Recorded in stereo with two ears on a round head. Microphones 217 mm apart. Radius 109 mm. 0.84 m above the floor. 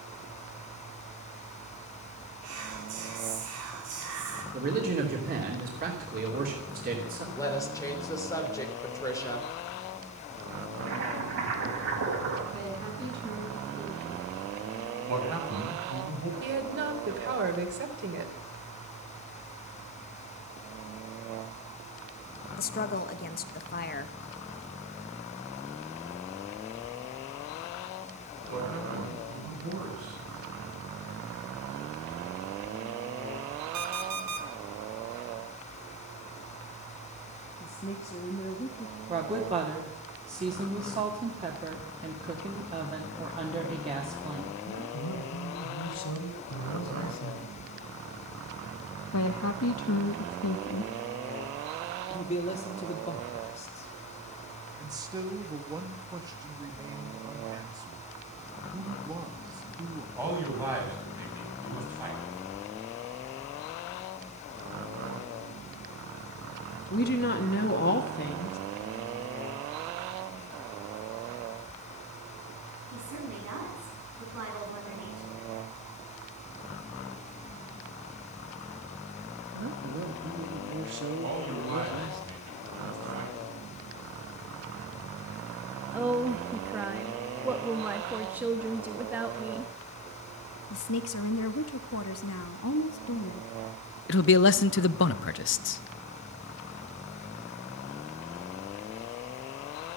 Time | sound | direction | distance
2.4 | whispering | 75° right (ahead or behind) | 5.5 m
4.5 | a man speaking | 35° right (ahead or behind) | 3 m
7.3 | a woman speaking | 15° left (ahead or behind) | 3 m
10.8 | boiling | 60° right (ahead or behind) | 6 m
12.5 | a woman speaking | 20° right (ahead or behind) | 9.5 m
15.1 | a man speaking | 75° right (ahead or behind) | 5.5 m
16.4 | a woman speaking | 45° right (ahead or behind) | 3 m
22.6 | a woman speaking | 40° left (ahead or behind) | 0.9 m
28.5 | a man speaking | 70° right (ahead or behind) | 9 m
33.7 | an alarm clock | 85° right | 2.5 m
37.6 | a woman speaking | 25° left (ahead or behind) | 1.5 m
39.1 | a woman speaking | 25° right (ahead or behind) | 2.0 m
44.7 | a man speaking | 75° left (ahead or behind) | 3 m
49.1 | a woman speaking | 60° left (ahead or behind) | 0.7 m
52.1 | a man speaking | 30° left (ahead or behind) | 1.3 m
54.8 | a man speaking | 15° right (ahead or behind) | 1.4 m
60.2 | a man speaking | 10° right (ahead or behind) | 6.5 m
66.9 | a woman speaking | 40° left (ahead or behind) | 1.6 m
72.9 | a woman speaking | 70° right (ahead or behind) | 9.5 m
79.5 | a man speaking | 50° right (ahead or behind) | 1.5 m
81.2 | a man speaking | 65° right (ahead or behind) | 6 m
85.9 | a woman speaking | 10° right (ahead or behind) | 1.1 m
90.7 | a woman speaking | 65° left (ahead or behind) | 1.1 m
94.1 | a man speaking | 50° left (ahead or behind) | 0.6 m